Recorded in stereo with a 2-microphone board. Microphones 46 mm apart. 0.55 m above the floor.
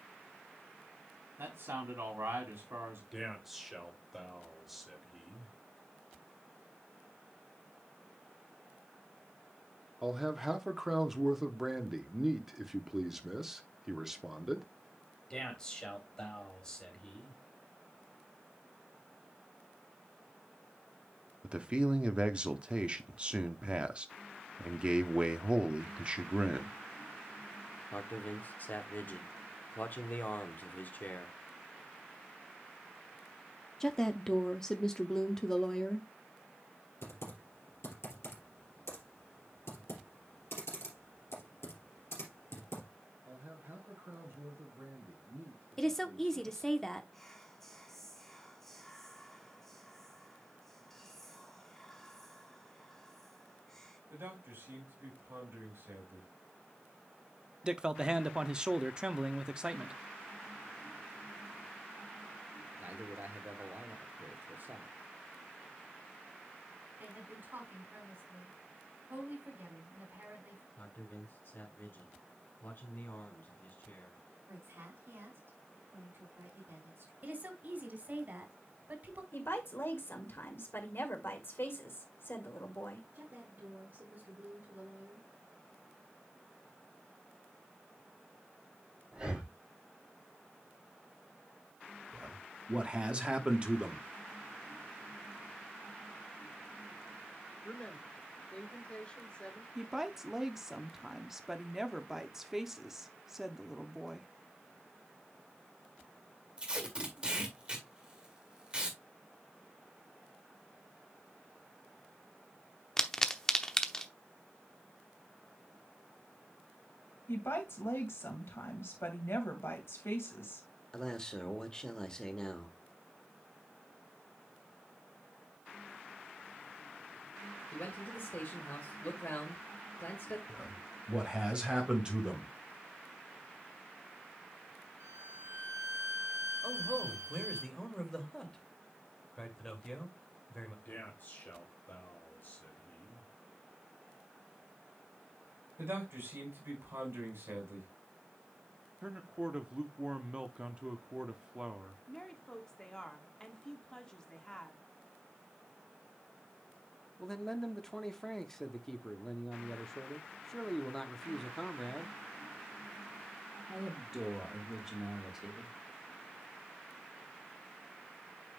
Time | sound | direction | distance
1.4 | a man speaking | 70° right (ahead or behind) | 3 m
3.1 | a man speaking | 5° right (ahead or behind) | 2.5 m
10.0 | a man speaking | 5° right (ahead or behind) | 0.9 m
15.3 | a man speaking | 15° left (ahead or behind) | 3 m
21.4 | a man speaking | 25° right (ahead or behind) | 0.7 m
27.9 | a man speaking | 45° left (ahead or behind) | 1.0 m
33.8 | a woman speaking | 15° left (ahead or behind) | 0.6 m
37.0 | typing on a keyboard | 70° left (ahead or behind) | 3 m
43.2 | a man speaking | 70° right (ahead or behind) | 4.5 m
45.8 | a woman speaking | 10° left (ahead or behind) | 1.0 m
47.1 | whispering | 10° left (ahead or behind) | 1.3 m
54.1 | a man speaking | 75° right (ahead or behind) | 4.5 m
57.6 | a man speaking | 20° right (ahead or behind) | 0.6 m
62.8 | a man speaking | 50° right (ahead or behind) | 1.2 m
67.0 | a woman speaking | 55° right (ahead or behind) | 5.5 m
70.8 | a man speaking | 55° left (ahead or behind) | 3.5 m
74.5 | a woman speaking | 80° right | 4.5 m
77.2 | a woman speaking | 40° right (ahead or behind) | 2 m
79.3 | a woman speaking | 65° left (ahead or behind) | 2 m
83.1 | a woman speaking | 65° right (ahead or behind) | 5 m
89.1 | breathing | 25° right (ahead or behind) | 3 m
92.1 | a man speaking | 25° right (ahead or behind) | 1.1 m
97.6 | a woman speaking | 25° left (ahead or behind) | 1.3 m
99.8 | a woman speaking | 5° right (ahead or behind) | 0.7 m
106.6 | tape being pulled | 25° right (ahead or behind) | 2 m
113.0 | a pop | 15° left (ahead or behind) | 0.8 m
117.3 | a woman speaking | 75° left (ahead or behind) | 2.5 m
120.9 | a man speaking | 20° left (ahead or behind) | 1.3 m
127.7 | a man speaking | 45° left (ahead or behind) | 2.0 m
130.5 | a man speaking | 25° right (ahead or behind) | 2 m
135.0 | a violin | 80° right | 1.9 m
136.6 | a man speaking | 15° left (ahead or behind) | 2.5 m
140.8 | a man speaking | 50° left (ahead or behind) | 2.5 m
145.8 | a man speaking | 75° right (ahead or behind) | 5 m
149.0 | a man speaking | 25° right (ahead or behind) | 0.8 m
152.1 | a woman speaking | 20° left (ahead or behind) | 1.4 m
157.2 | a man speaking | 10° left (ahead or behind) | 0.9 m
163.7 | a woman speaking | 10° right (ahead or behind) | 1.4 m